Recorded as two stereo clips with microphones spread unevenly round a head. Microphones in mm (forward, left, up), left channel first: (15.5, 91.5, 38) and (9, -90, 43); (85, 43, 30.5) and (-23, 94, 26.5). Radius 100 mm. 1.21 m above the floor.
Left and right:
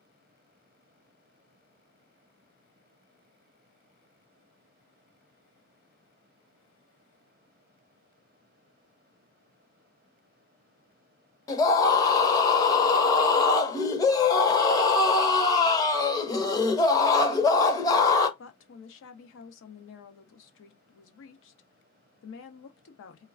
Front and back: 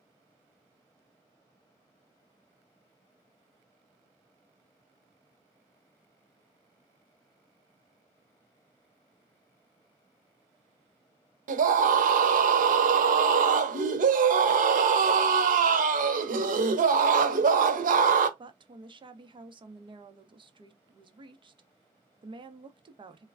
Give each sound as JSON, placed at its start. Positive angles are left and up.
{"t": 11.5, "sound": "a scream", "azimuth_deg": 160, "distance_m": 0.7}
{"t": 18.4, "sound": "a woman speaking", "azimuth_deg": 105, "distance_m": 0.8}